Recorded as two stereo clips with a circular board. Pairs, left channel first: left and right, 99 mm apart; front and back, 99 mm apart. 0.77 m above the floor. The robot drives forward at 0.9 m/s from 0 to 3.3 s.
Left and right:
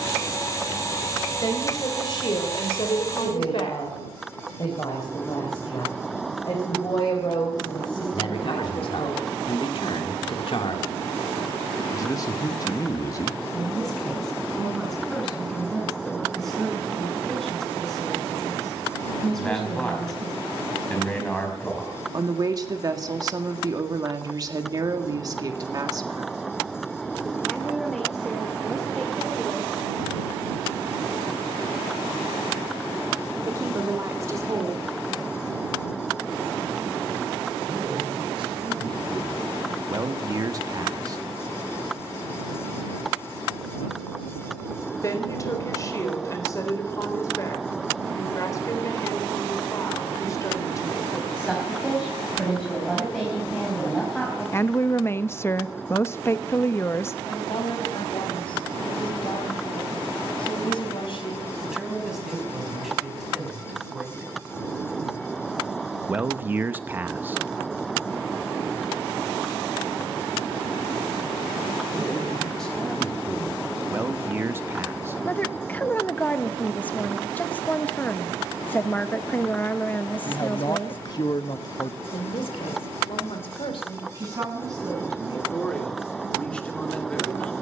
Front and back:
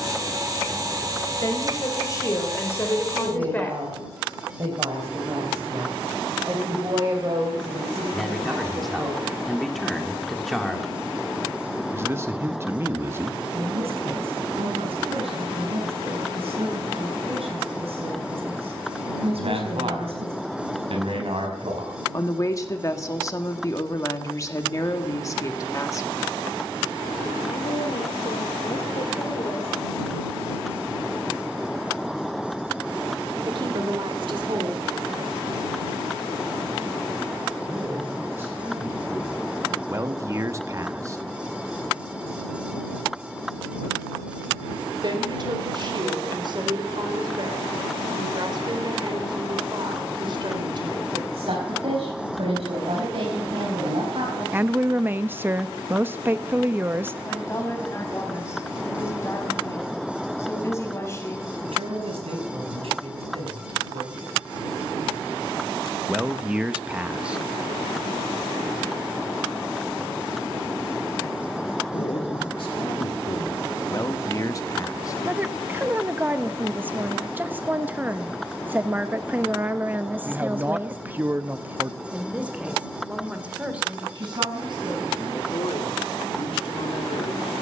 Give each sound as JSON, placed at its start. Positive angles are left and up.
{"t": 1.4, "sound": "a woman speaking", "azimuth_deg": 50, "distance_m": 4.0}
{"t": 3.1, "sound": "a woman speaking", "azimuth_deg": 135, "distance_m": 4.0}
{"t": 8.1, "sound": "a man speaking", "azimuth_deg": 90, "distance_m": 2.5}
{"t": 11.9, "sound": "a man speaking", "azimuth_deg": 125, "distance_m": 1.2}
{"t": 13.5, "sound": "a woman speaking", "azimuth_deg": 175, "distance_m": 6.5}
{"t": 19.3, "sound": "a man speaking", "azimuth_deg": 170, "distance_m": 5.5}
{"t": 22.1, "sound": "a woman speaking", "azimuth_deg": -50, "distance_m": 1.7}
{"t": 27.5, "sound": "a woman speaking", "azimuth_deg": 0, "distance_m": 2.5}
{"t": 33.5, "sound": "a woman speaking", "azimuth_deg": -145, "distance_m": 2.0}
{"t": 37.7, "sound": "a man speaking", "azimuth_deg": -115, "distance_m": 4.0}
{"t": 39.9, "sound": "a man speaking", "azimuth_deg": -130, "distance_m": 1.0}
{"t": 45.0, "sound": "a woman speaking", "azimuth_deg": 145, "distance_m": 3.5}
{"t": 51.3, "sound": "a woman speaking", "azimuth_deg": 175, "distance_m": 5.0}
{"t": 54.5, "sound": "a woman speaking", "azimuth_deg": 130, "distance_m": 0.6}
{"t": 57.2, "sound": "a woman speaking", "azimuth_deg": 60, "distance_m": 4.5}
{"t": 61.6, "sound": "a man speaking", "azimuth_deg": -175, "distance_m": 6.0}
{"t": 66.1, "sound": "a man speaking", "azimuth_deg": -120, "distance_m": 0.8}
{"t": 71.9, "sound": "a man speaking", "azimuth_deg": 5, "distance_m": 2.0}
{"t": 73.9, "sound": "a man speaking", "azimuth_deg": -35, "distance_m": 0.9}
{"t": 75.2, "sound": "a woman speaking", "azimuth_deg": 135, "distance_m": 0.8}
{"t": 80.2, "sound": "a man speaking", "azimuth_deg": 115, "distance_m": 0.6}
{"t": 82.1, "sound": "a woman speaking", "azimuth_deg": 105, "distance_m": 2.5}
{"t": 84.2, "sound": "a woman speaking", "azimuth_deg": -145, "distance_m": 7.0}
{"t": 85.5, "sound": "a man speaking", "azimuth_deg": 15, "distance_m": 2.5}